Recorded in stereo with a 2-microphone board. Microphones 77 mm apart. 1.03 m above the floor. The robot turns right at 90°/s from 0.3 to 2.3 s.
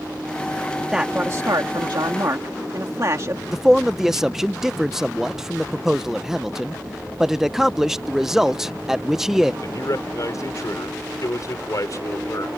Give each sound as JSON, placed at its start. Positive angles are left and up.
{"t": 0.9, "sound": "a man speaking", "azimuth_deg": -175}
{"t": 3.5, "sound": "a man speaking", "side_deg": -5}
{"t": 9.6, "sound": "a man speaking", "side_deg": 50}